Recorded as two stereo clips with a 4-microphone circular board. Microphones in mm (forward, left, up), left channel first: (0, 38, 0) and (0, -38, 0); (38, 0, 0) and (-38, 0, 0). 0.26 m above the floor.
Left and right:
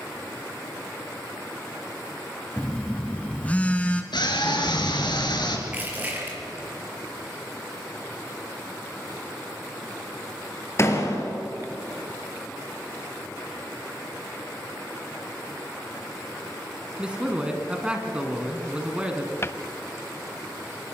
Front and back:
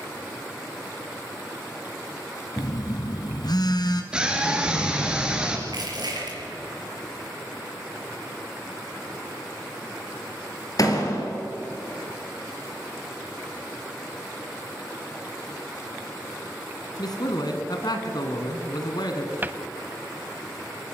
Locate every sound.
2.6 s a phone buzzing: 20° left, 1.8 m
4.1 s a scream: 105° left, 4.5 m
5.7 s crushing: 155° right, 5 m
10.8 s a door slam: 40° left, 4 m
17.0 s a man speaking: 15° right, 3 m
19.4 s a cupboard door: 130° left, 0.7 m